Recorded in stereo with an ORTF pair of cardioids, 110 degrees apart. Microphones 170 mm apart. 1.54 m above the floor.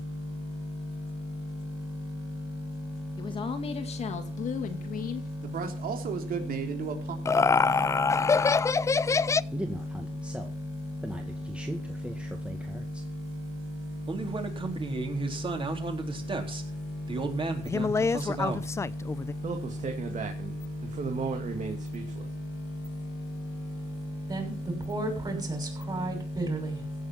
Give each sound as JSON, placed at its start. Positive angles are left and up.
{"t": 3.2, "sound": "a woman speaking", "azimuth_deg": 25, "distance_m": 2.0}
{"t": 5.4, "sound": "a man speaking", "azimuth_deg": -60, "distance_m": 3.5}
{"t": 7.2, "sound": "laughter", "azimuth_deg": 15, "distance_m": 0.5}
{"t": 9.5, "sound": "a man speaking", "azimuth_deg": -5, "distance_m": 2.0}
{"t": 14.1, "sound": "a man speaking", "azimuth_deg": -30, "distance_m": 4.0}
{"t": 17.6, "sound": "a man speaking", "azimuth_deg": 15, "distance_m": 0.6}
{"t": 19.4, "sound": "a man speaking", "azimuth_deg": -45, "distance_m": 2.0}
{"t": 24.3, "sound": "a woman speaking", "azimuth_deg": -25, "distance_m": 6.5}